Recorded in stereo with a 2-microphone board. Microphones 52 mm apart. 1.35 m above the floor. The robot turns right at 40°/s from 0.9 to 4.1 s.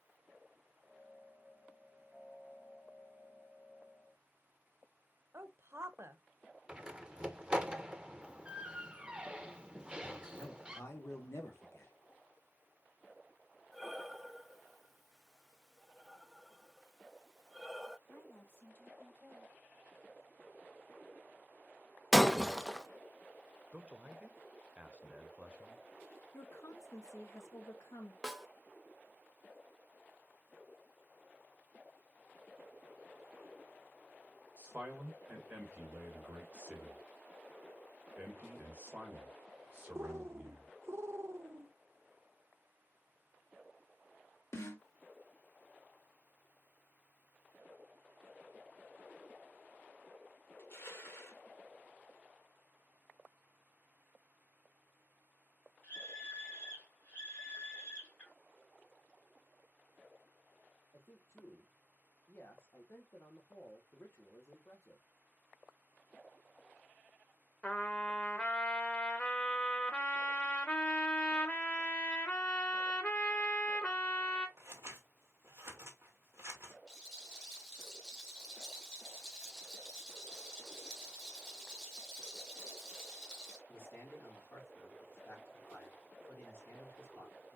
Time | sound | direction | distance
5.3 | a woman speaking | 55° right (ahead or behind) | 0.9 m
6.7 | a door slam | 20° right (ahead or behind) | 0.7 m
10.4 | a man speaking | 60° left (ahead or behind) | 1.3 m
13.7 | breathing | centre (ahead or behind) | 0.6 m
18.1 | a woman speaking | 40° left (ahead or behind) | 3.5 m
22.1 | breaking glass | 5° left (ahead or behind) | 0.7 m
23.7 | a man speaking | 25° right (ahead or behind) | 0.8 m
26.3 | a woman speaking | 75° left (ahead or behind) | 1.4 m
28.2 | a snare drum | 5° right (ahead or behind) | 1.2 m
34.6 | a man speaking | 35° right (ahead or behind) | 1.8 m
40.0 | a bird | 65° right (ahead or behind) | 0.5 m
44.5 | a snare drum | 65° left (ahead or behind) | 1.9 m
50.6 | crushing | 50° left (ahead or behind) | 1.7 m
55.8 | a scream | 40° left (ahead or behind) | 2.5 m
60.9 | a man speaking | 45° left (ahead or behind) | 1.3 m
67.6 | a trumpet | 25° left (ahead or behind) | 0.9 m
74.6 | scissors | 55° right (ahead or behind) | 1.5 m
76.9 | a rattle | 10° right (ahead or behind) | 2 m
83.7 | a man speaking | 40° left (ahead or behind) | 3 m